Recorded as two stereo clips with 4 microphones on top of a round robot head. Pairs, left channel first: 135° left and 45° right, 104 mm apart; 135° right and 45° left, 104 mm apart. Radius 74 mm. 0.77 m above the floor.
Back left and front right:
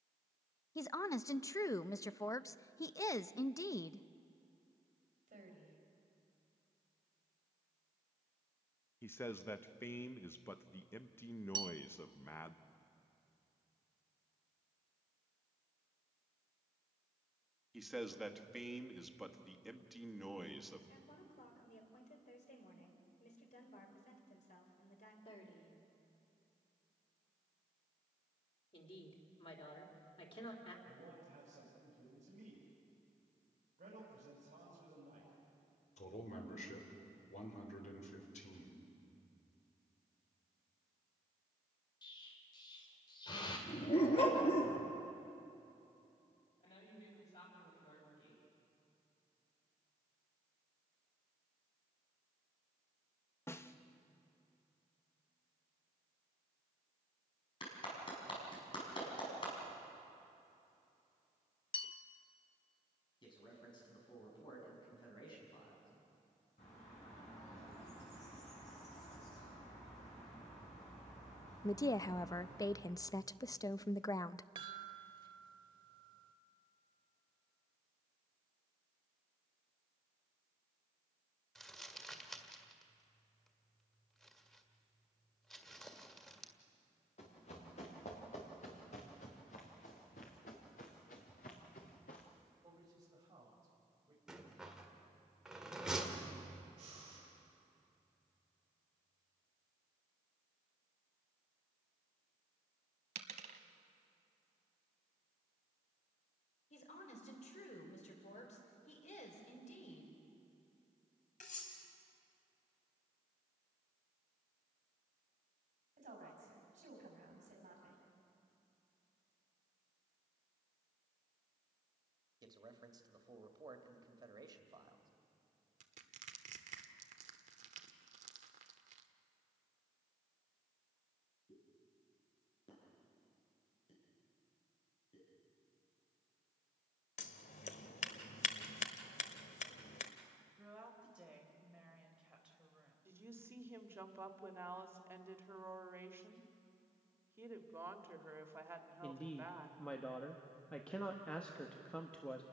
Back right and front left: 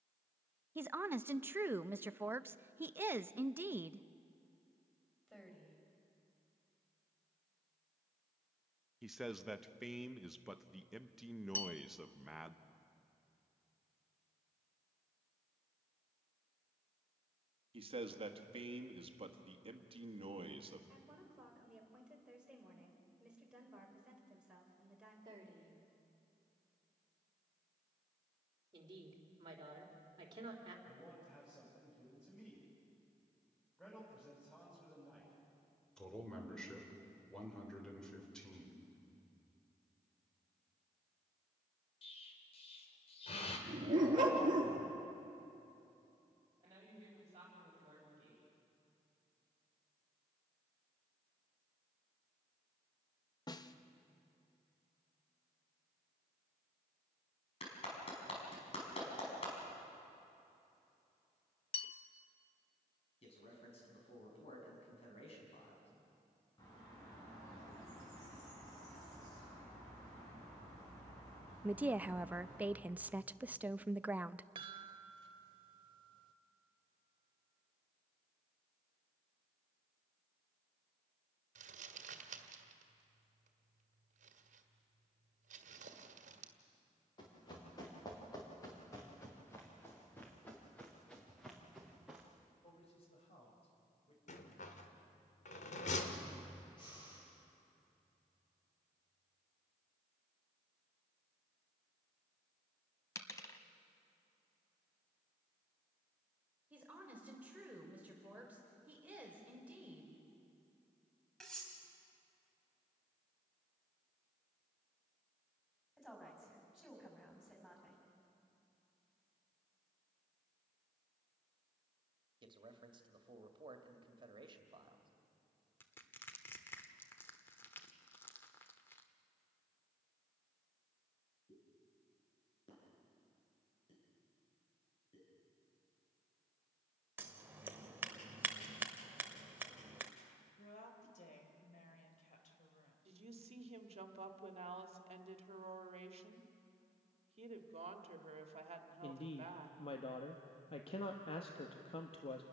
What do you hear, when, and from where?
0.8 s a woman speaking: 100° left, 0.5 m
5.3 s a woman speaking: 50° right, 4.5 m
9.0 s a man speaking: 125° left, 0.7 m
11.6 s a bell: 65° right, 0.6 m
17.7 s a man speaking: 45° left, 1.6 m
20.9 s a woman speaking: 125° left, 3.5 m
25.2 s a woman speaking: 100° left, 4 m
28.7 s a woman speaking: 95° left, 3.5 m
30.9 s a man speaking: 60° right, 5.5 m
36.0 s a man speaking: 140° left, 3.5 m
42.0 s an explosion: 170° right, 2.5 m
43.7 s a dog barking: 100° left, 3.5 m
46.6 s a woman speaking: 105° left, 5 m
53.5 s a snare drum: 165° right, 1.0 m
57.6 s a clap: 175° right, 5 m
61.7 s a bell: straight behind, 0.6 m
63.2 s a man speaking: 175° right, 7 m
66.6 s a bird: 165° left, 10 m
71.6 s a woman speaking: 110° left, 0.5 m
74.5 s a chime: straight ahead, 0.8 m
81.5 s crumpling: 50° left, 1.8 m
87.2 s running footsteps: 170° left, 5.5 m; by 92.3 s 130° left, 3 m
92.6 s a man speaking: 105° right, 5.5 m
94.3 s a rattle: 130° right, 1.9 m
96.8 s breathing: 90° right, 8.5 m
103.2 s a dropped coin: 75° right, 1.0 m
106.7 s a woman speaking: 120° left, 3.5 m
111.4 s cutlery clinking: 140° left, 4 m
116.0 s a woman speaking: 55° right, 5.5 m
122.4 s a man speaking: 5° left, 1.9 m
125.8 s crushing: 65° right, 1.1 m
131.5 s a pop: 175° left, 7 m
137.2 s scissors: 120° left, 1.0 m
140.6 s a woman speaking: 125° right, 3.5 m
143.1 s a woman speaking: 25° left, 1.7 m
149.0 s a woman speaking: 145° right, 1.2 m